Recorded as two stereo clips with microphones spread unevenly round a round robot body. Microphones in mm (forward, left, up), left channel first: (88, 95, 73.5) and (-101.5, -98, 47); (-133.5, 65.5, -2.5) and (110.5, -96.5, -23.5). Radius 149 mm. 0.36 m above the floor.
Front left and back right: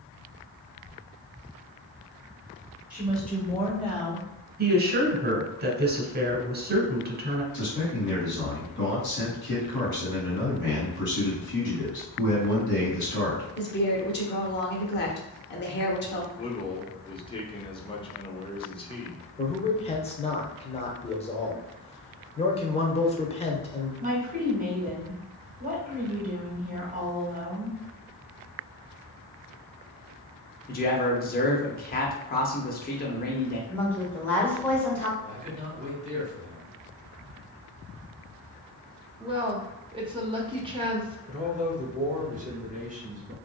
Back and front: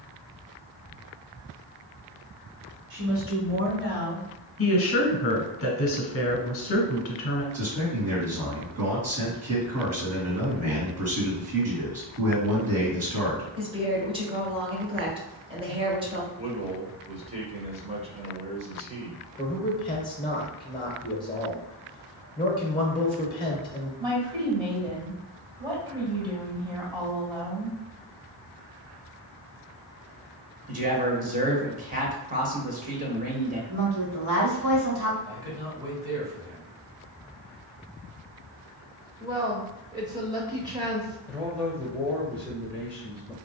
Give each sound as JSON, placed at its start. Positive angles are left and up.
{"t": 2.9, "sound": "a woman speaking", "azimuth_deg": -55, "distance_m": 1.8}
{"t": 4.6, "sound": "a woman speaking", "azimuth_deg": -175, "distance_m": 1.3}
{"t": 7.5, "sound": "a man speaking", "azimuth_deg": -10, "distance_m": 2.0}
{"t": 13.6, "sound": "a woman speaking", "azimuth_deg": 20, "distance_m": 1.1}
{"t": 16.4, "sound": "a man speaking", "azimuth_deg": -15, "distance_m": 0.8}
{"t": 19.4, "sound": "a man speaking", "azimuth_deg": 90, "distance_m": 0.8}
{"t": 24.0, "sound": "a woman speaking", "azimuth_deg": -100, "distance_m": 1.6}
{"t": 30.7, "sound": "a man speaking", "azimuth_deg": 5, "distance_m": 1.1}
{"t": 33.7, "sound": "a woman speaking", "azimuth_deg": -40, "distance_m": 1.3}
{"t": 35.2, "sound": "a man speaking", "azimuth_deg": -100, "distance_m": 1.7}
{"t": 39.2, "sound": "a woman speaking", "azimuth_deg": -90, "distance_m": 1.0}
{"t": 41.3, "sound": "a man speaking", "azimuth_deg": -125, "distance_m": 1.3}